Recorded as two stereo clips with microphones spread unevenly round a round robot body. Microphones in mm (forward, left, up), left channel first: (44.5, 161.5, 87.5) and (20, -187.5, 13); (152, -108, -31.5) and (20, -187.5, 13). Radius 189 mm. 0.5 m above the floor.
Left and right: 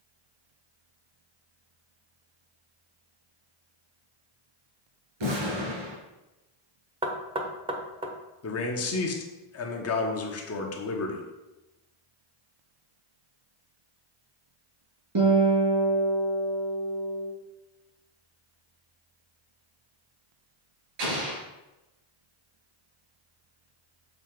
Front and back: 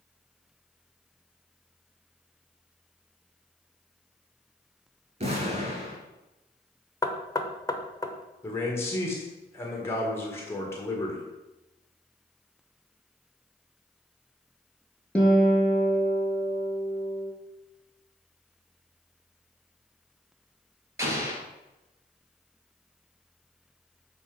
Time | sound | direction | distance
5.2 | an explosion | 105° right | 3 m
7.0 | knocking | 25° right | 1.2 m
8.4 | a man speaking | 55° left | 1.5 m
15.2 | a guitar | 55° right | 3 m
21.0 | an explosion | 80° right | 4 m